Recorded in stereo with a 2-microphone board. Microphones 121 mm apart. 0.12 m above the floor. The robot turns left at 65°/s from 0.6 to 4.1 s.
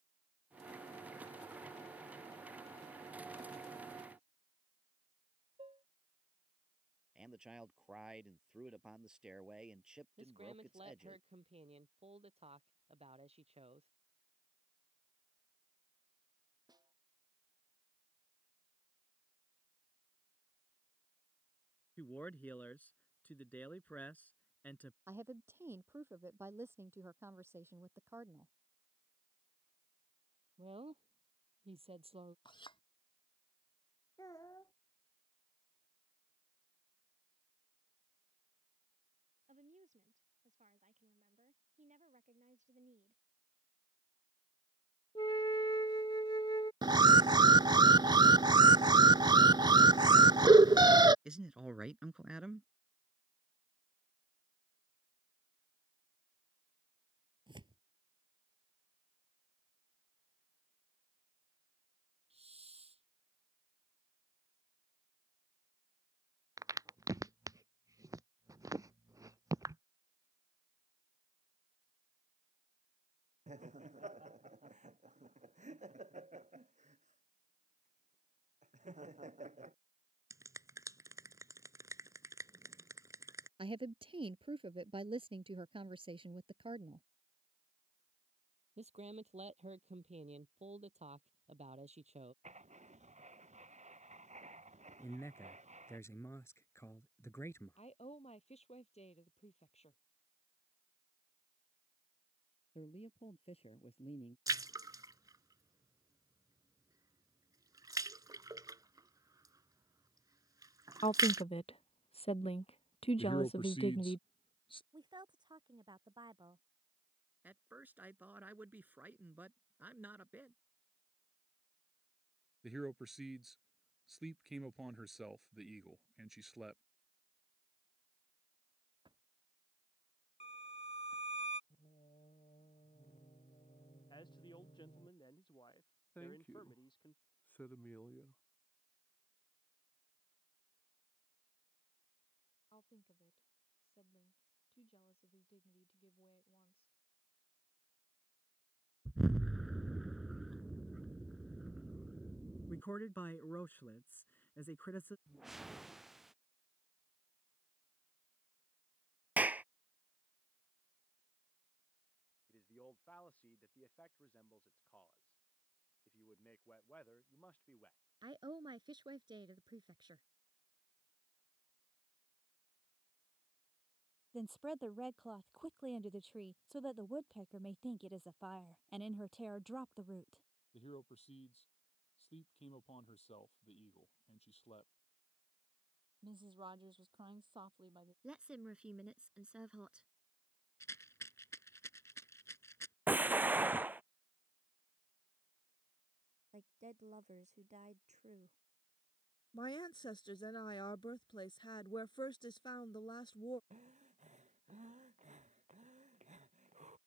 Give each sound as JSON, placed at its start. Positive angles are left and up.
{"t": 5.6, "sound": "dishes clattering", "side_deg": -50}
{"t": 7.2, "sound": "a man speaking", "side_deg": -5}
{"t": 10.2, "sound": "a man speaking", "side_deg": -55}
{"t": 16.7, "sound": "a snare drum", "side_deg": -35}
{"t": 22.0, "sound": "a man speaking", "side_deg": 15}
{"t": 25.1, "sound": "a woman speaking", "side_deg": -20}
{"t": 30.6, "sound": "a woman speaking", "side_deg": -55}
{"t": 32.5, "sound": "a clink", "side_deg": 45}
{"t": 34.2, "sound": "a child speaking", "side_deg": 30}
{"t": 39.5, "sound": "a woman speaking", "side_deg": -85}
{"t": 45.1, "sound": "a flute", "side_deg": 40}
{"t": 46.8, "sound": "an alarm", "side_deg": -40}
{"t": 51.2, "sound": "a man speaking", "side_deg": -5}
{"t": 57.5, "sound": "tearing paper", "side_deg": -40}
{"t": 62.3, "sound": "a hiss", "side_deg": -55}
{"t": 66.6, "sound": "a crack", "side_deg": -30}
{"t": 73.5, "sound": "laughter", "side_deg": -75}
{"t": 80.3, "sound": "a finger snap", "side_deg": -25}
{"t": 83.6, "sound": "a woman speaking", "side_deg": -50}
{"t": 88.8, "sound": "a man speaking", "side_deg": -65}
{"t": 92.4, "sound": "writing", "side_deg": -75}
{"t": 95.0, "sound": "a man speaking", "side_deg": 20}
{"t": 97.8, "sound": "a woman speaking", "side_deg": 65}
{"t": 102.8, "sound": "a man speaking", "side_deg": 55}
{"t": 104.5, "sound": "a splash", "side_deg": -30}
{"t": 111.0, "sound": "a woman speaking", "side_deg": 55}
{"t": 113.2, "sound": "a man speaking", "side_deg": 45}
{"t": 114.9, "sound": "a woman speaking", "side_deg": -35}
{"t": 117.4, "sound": "a man speaking", "side_deg": -15}
{"t": 122.6, "sound": "a man speaking", "side_deg": -5}
{"t": 129.1, "sound": "a drawer", "side_deg": -40}
{"t": 130.4, "sound": "a violin", "side_deg": 60}
{"t": 131.7, "sound": "singing", "side_deg": 80}
{"t": 134.1, "sound": "a man speaking", "side_deg": 40}
{"t": 136.2, "sound": "a woman speaking", "side_deg": 15}
{"t": 142.7, "sound": "a woman speaking", "side_deg": 50}
{"t": 149.1, "sound": "an explosion", "side_deg": 0}
{"t": 152.7, "sound": "a man speaking", "side_deg": 15}
{"t": 155.3, "sound": "a whoosh", "side_deg": 0}
{"t": 159.4, "sound": "a clap", "side_deg": -15}
{"t": 162.5, "sound": "a man speaking", "side_deg": 10}
{"t": 168.2, "sound": "a woman speaking", "side_deg": -40}
{"t": 174.3, "sound": "a woman speaking", "side_deg": 0}
{"t": 180.7, "sound": "a man speaking", "side_deg": 60}
{"t": 186.2, "sound": "a woman speaking", "side_deg": -40}
{"t": 188.2, "sound": "a woman speaking", "side_deg": -10}
{"t": 190.8, "sound": "a rattle", "side_deg": 25}
{"t": 193.1, "sound": "an explosion", "side_deg": -15}
{"t": 196.5, "sound": "a woman speaking", "side_deg": -75}
{"t": 199.5, "sound": "a woman speaking", "side_deg": 40}
{"t": 203.7, "sound": "breathing", "side_deg": -75}